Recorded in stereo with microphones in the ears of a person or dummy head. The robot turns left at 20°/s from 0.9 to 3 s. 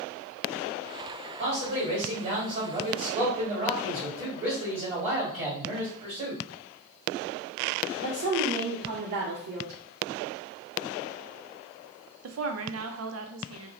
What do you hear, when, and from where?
1.4 s a man speaking: 115° right, 1.5 m; by 6.4 s 145° right, 1.5 m
8.0 s a woman speaking: 70° right (ahead or behind), 0.9 m
12.2 s a woman speaking: 75° right (ahead or behind), 0.5 m